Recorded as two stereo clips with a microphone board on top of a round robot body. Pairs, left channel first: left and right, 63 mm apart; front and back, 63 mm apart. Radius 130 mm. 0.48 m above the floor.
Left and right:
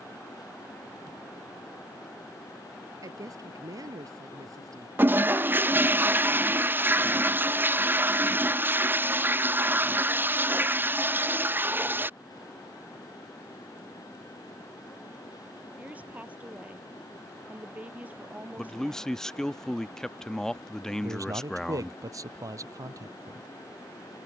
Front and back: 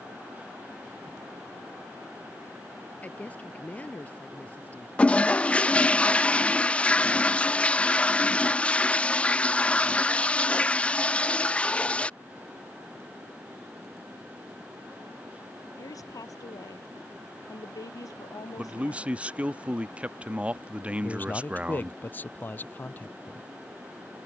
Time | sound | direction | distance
3.0 | a woman speaking | 70° right | ?
5.0 | a toilet flushing | 60° right | ?
15.8 | a woman speaking | 25° right | ?
18.6 | a man speaking | 155° left | ?
21.0 | a man speaking | 60° right | ?